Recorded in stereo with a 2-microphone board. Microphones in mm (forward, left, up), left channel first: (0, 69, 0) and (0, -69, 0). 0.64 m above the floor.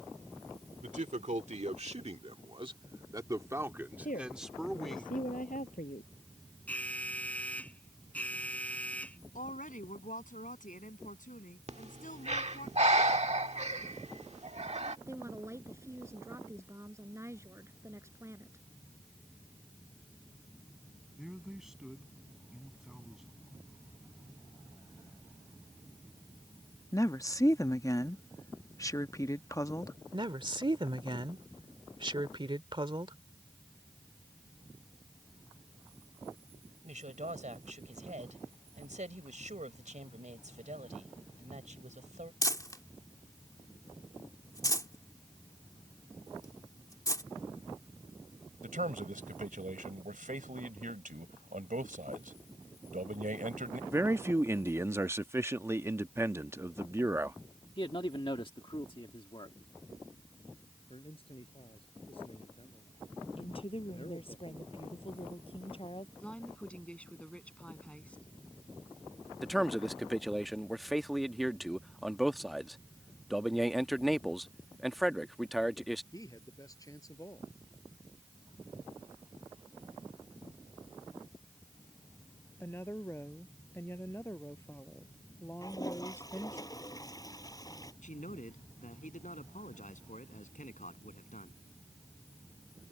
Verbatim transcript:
The difficulty of shooting them was that the falcons Here, and spur-wing... See what I have for you. Already we're Gualterotti and Importuni, and still more... They want to light the fuse and drop these bombs on Nyjord, the next planet. There they stood in thousands. Never see them again, she repeated, puzzled. Never see them again, she repeated, puzzled. Monsieur Darzac shook his head and said he was sure of the chambermaid's fidelity, and that she was a thorough... The terms of this capitulation were faithfully adhered to on both sides. D'Aubigné entered... Very few Indians are sufficiently independent of the Bureau. He had not even noticed the cruelty of his work. For an instant he paused, listening intently. Into the room there sprang the beautiful little King Charles. Line the pudding dish with a rich pie paste. The terms of this capitulation were faithfully adhered to on both sides. D'Aubigné entered Naples, and Frederick retired to Ist... He had the best chance of all. Another row, and yet another row followed. Long rows and... She noted that he did not apologize for it as Kennicott would have done.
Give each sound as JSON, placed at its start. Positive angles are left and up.
{"t": 0.8, "sound": "a man speaking", "side_deg": -65}
{"t": 4.0, "sound": "a woman speaking", "side_deg": 80}
{"t": 6.7, "sound": "an alarm", "side_deg": 10}
{"t": 9.3, "sound": "a woman speaking", "side_deg": 75}
{"t": 11.7, "sound": "breathing", "side_deg": -55}
{"t": 15.1, "sound": "a woman speaking", "side_deg": -20}
{"t": 21.1, "sound": "a man speaking", "side_deg": -5}
{"t": 26.9, "sound": "a woman speaking", "side_deg": 25}
{"t": 30.1, "sound": "a woman speaking", "side_deg": -35}
{"t": 36.8, "sound": "a woman speaking", "side_deg": -60}
{"t": 42.4, "sound": "crumpling", "side_deg": 25}
{"t": 48.6, "sound": "a man speaking", "side_deg": -75}
{"t": 53.9, "sound": "a man speaking", "side_deg": -20}
{"t": 57.8, "sound": "a man speaking", "side_deg": 40}
{"t": 60.9, "sound": "a man speaking", "side_deg": 45}
{"t": 63.4, "sound": "a woman speaking", "side_deg": 40}
{"t": 66.2, "sound": "a woman speaking", "side_deg": 10}
{"t": 69.4, "sound": "a man speaking", "side_deg": 0}
{"t": 76.1, "sound": "a man speaking", "side_deg": 25}
{"t": 82.6, "sound": "a woman speaking", "side_deg": 15}
{"t": 85.6, "sound": "a toilet flushing", "side_deg": 25}
{"t": 88.0, "sound": "a man speaking", "side_deg": 70}